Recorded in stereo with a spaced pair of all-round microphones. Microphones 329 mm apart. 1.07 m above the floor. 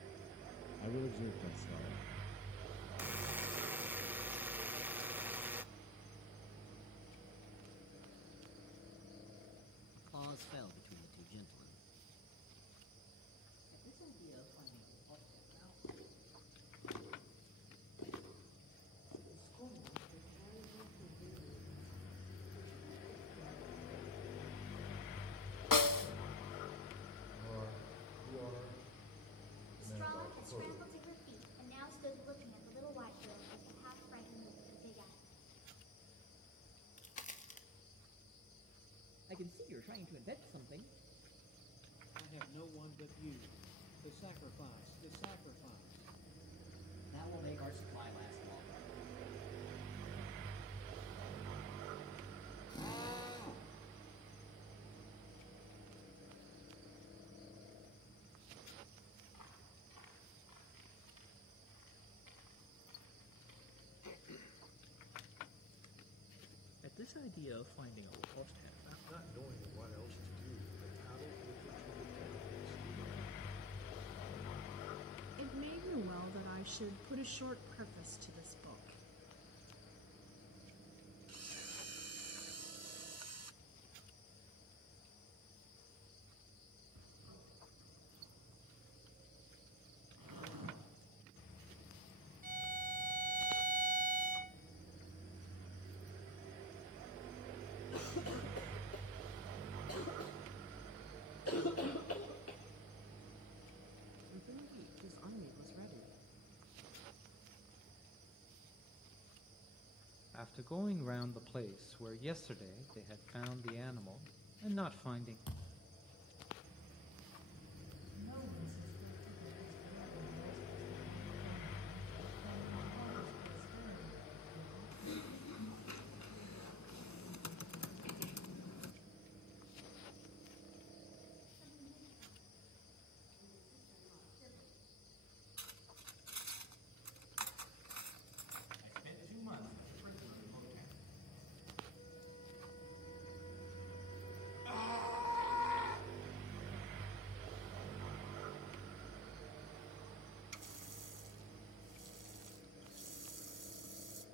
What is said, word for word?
I really do think so. A pause fell between the two gentlemen. This idea of finding what Straw had scrambled to her feet and now stood looking at the little white girl with a half-frightened look at her big eye. I can see you're trying to invent something. I have no one but you. The sacrifice, the sacrifice. That will make our supply last longer. At this idea of finding a lost hat, not knowing what else to do, the paddle over to the canoes. It may be well that I should put a short preface to this book. Within a week, his army was ready. After going round the place where yesterday they had found the animal and not finding... No one suspected that his brother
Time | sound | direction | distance
0.8 | a man speaking | 20° left (ahead or behind) | 0.6 m
3.0 | a buzzer | 5° right (ahead or behind) | 0.5 m
10.0 | a man speaking | 55° left (ahead or behind) | 0.5 m
13.7 | a man speaking | 60° left (ahead or behind) | 2.5 m
15.8 | tapping | 70° left (ahead or behind) | 3.5 m
19.3 | a woman speaking | 15° left (ahead or behind) | 4.5 m
25.7 | a snare drum | 75° left (ahead or behind) | 0.7 m
27.3 | a man speaking | centre (ahead or behind) | 5.5 m
29.8 | a woman speaking | 45° left (ahead or behind) | 3.5 m
36.7 | a crack | 20° left (ahead or behind) | 1.7 m
39.3 | a man speaking | 30° right (ahead or behind) | 1.2 m
42.2 | a man speaking | 20° left (ahead or behind) | 1.5 m
47.1 | a man speaking | 75° left (ahead or behind) | 2.5 m
52.7 | a drill | 10° left (ahead or behind) | 2.5 m
59.3 | footsteps | 80° right | 10 m
64.0 | throat clearing | 60° left (ahead or behind) | 0.8 m
66.8 | a man speaking | 40° left (ahead or behind) | 0.7 m
69.1 | a man speaking | centre (ahead or behind) | 3.5 m
75.4 | a woman speaking | 45° right (ahead or behind) | 1.3 m
81.3 | a camera shutter | 50° right (ahead or behind) | 0.5 m
87.0 | a zipper | 85° right | 9.5 m
92.4 | a violin | 25° right (ahead or behind) | 0.6 m
97.9 | a cough | 45° left (ahead or behind) | 2.5 m
104.3 | a woman speaking | 55° right (ahead or behind) | 0.6 m
110.3 | a man speaking | centre (ahead or behind) | 0.9 m
115.5 | a thud | 75° left (ahead or behind) | 4 m
118.2 | a woman speaking | 80° right | 6 m
124.9 | typing on a keyboard | 55° left (ahead or behind) | 0.9 m
131.6 | a woman speaking | 5° left (ahead or behind) | 7.5 m
135.6 | cutlery clinking | 55° right (ahead or behind) | 0.9 m
138.8 | a man speaking | 80° right | 6.5 m
141.9 | a flute | 20° left (ahead or behind) | 1.2 m
144.7 | a scream | 80° left | 4 m
150.5 | a running tap | 70° right (ahead or behind) | 0.7 m